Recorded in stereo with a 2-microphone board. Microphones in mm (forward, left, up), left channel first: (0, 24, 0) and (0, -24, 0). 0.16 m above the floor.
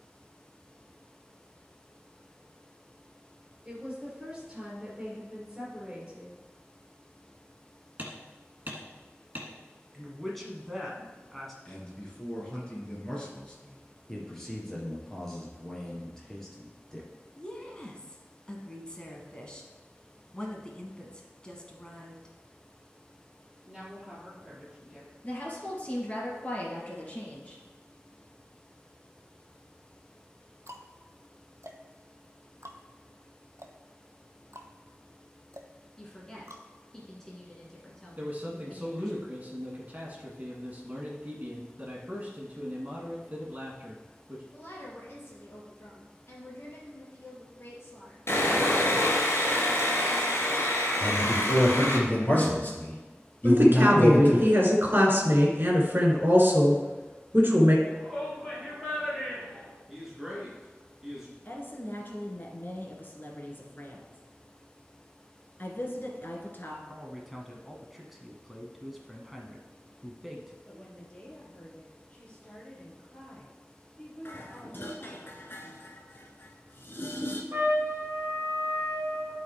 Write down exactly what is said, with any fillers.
It was the first time that they had been separated. And which of them? Asked. And before hunting them mercilessly, he proceeds in the pauses, weighing tasty dick. Yes, agreed Sarah Fish. One of the infants just arrived. Now we'll have our cribbage, Dick. The household seemed rather quiet after the change. You forget, he continued in a different tone. There was something so ludicrous in the catastrophe of this learned plebeian that I burst into an immoderate fit of laughter, which the latter were instantly overthrown, and were driven from the field with great slaughter. And before hunting them mercilessly, with the cavalry, he has a classmate and a friend also, which will make oh, my humanity! He is great. He is. Edison naturally met many of the celebrities of France. I visited the Eiffel Tower. Karl recounted all the tricks he had played to his friend Heinrich, who begged him. But when Medea heard it, she started and cried. He was out.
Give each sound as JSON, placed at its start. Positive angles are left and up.
{"t": 3.6, "sound": "a woman speaking", "side_deg": -10, "distance_m": 3.5}
{"t": 8.0, "sound": "hammering", "side_deg": -40, "distance_m": 1.6}
{"t": 9.9, "sound": "a woman speaking", "side_deg": 5, "distance_m": 1.7}
{"t": 11.7, "sound": "a man speaking", "side_deg": 20, "distance_m": 3.0}
{"t": 14.1, "sound": "a man speaking", "side_deg": 10, "distance_m": 2.5}
{"t": 17.4, "sound": "a woman speaking", "side_deg": 20, "distance_m": 1.2}
{"t": 23.6, "sound": "a woman speaking", "side_deg": -5, "distance_m": 4.0}
{"t": 25.2, "sound": "a woman speaking", "side_deg": 35, "distance_m": 2.5}
{"t": 30.7, "sound": "ticking", "side_deg": -80, "distance_m": 0.9}
{"t": 36.0, "sound": "a woman speaking", "side_deg": 10, "distance_m": 1.4}
{"t": 38.2, "sound": "a man speaking", "side_deg": -35, "distance_m": 1.7}
{"t": 44.5, "sound": "a woman speaking", "side_deg": 50, "distance_m": 2.0}
{"t": 48.3, "sound": "sawing", "side_deg": 60, "distance_m": 1.9}
{"t": 51.0, "sound": "a man speaking", "side_deg": 35, "distance_m": 3.0}
{"t": 53.4, "sound": "a woman speaking", "side_deg": -45, "distance_m": 1.9}
{"t": 57.9, "sound": "a shout", "side_deg": 10, "distance_m": 4.0}
{"t": 59.9, "sound": "a man speaking", "side_deg": -10, "distance_m": 2.5}
{"t": 61.5, "sound": "a woman speaking", "side_deg": 45, "distance_m": 1.8}
{"t": 66.8, "sound": "a man speaking", "side_deg": 0, "distance_m": 1.1}
{"t": 70.7, "sound": "a woman speaking", "side_deg": 20, "distance_m": 3.0}
{"t": 74.2, "sound": "dishes clattering", "side_deg": 50, "distance_m": 1.2}
{"t": 77.5, "sound": "a trumpet", "side_deg": -65, "distance_m": 1.6}